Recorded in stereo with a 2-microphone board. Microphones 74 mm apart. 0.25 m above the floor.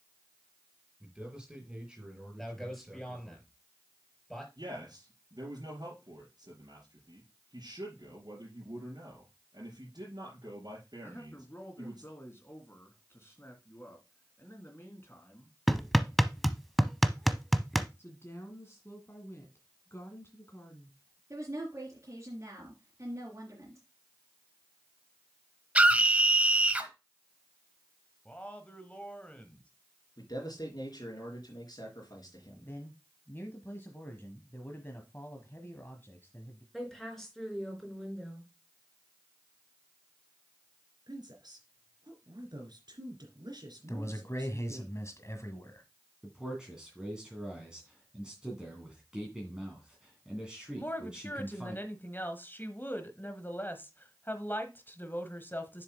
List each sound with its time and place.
1.0 s a man speaking: 10° right (ahead or behind), 5 m
2.4 s a man speaking: 5° left (ahead or behind), 4.5 m
4.6 s a man speaking: 70° right (ahead or behind), 4 m
11.0 s a man speaking: 35° left (ahead or behind), 3 m
15.7 s hammering: centre (ahead or behind), 0.6 m
18.0 s a woman speaking: 35° left (ahead or behind), 1.8 m
21.3 s a woman speaking: 45° right (ahead or behind), 3.5 m
25.8 s a scream: 20° right (ahead or behind), 1.0 m
28.2 s a man speaking: 20° left (ahead or behind), 1.3 m
30.2 s a man speaking: 65° left (ahead or behind), 4 m
32.6 s a man speaking: 30° left (ahead or behind), 1.3 m
36.7 s a woman speaking: 5° left (ahead or behind), 4 m
41.1 s a woman speaking: 70° right (ahead or behind), 3 m
43.9 s a man speaking: 40° left (ahead or behind), 1.7 m
46.2 s a man speaking: 10° right (ahead or behind), 2.5 m
50.8 s a woman speaking: 30° left (ahead or behind), 1.0 m